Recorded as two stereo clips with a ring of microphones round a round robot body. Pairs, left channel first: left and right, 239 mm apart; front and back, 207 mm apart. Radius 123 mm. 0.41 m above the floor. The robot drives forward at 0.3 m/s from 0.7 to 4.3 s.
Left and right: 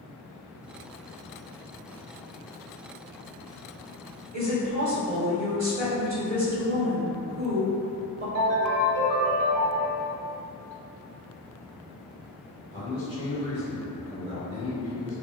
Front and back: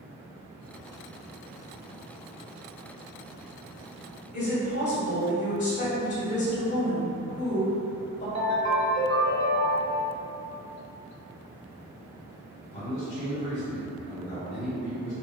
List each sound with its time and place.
4.3 s a woman speaking: 45° right, 1.5 m
8.3 s a ringtone: 130° right, 1.3 m
12.7 s a man speaking: 35° right, 1.4 m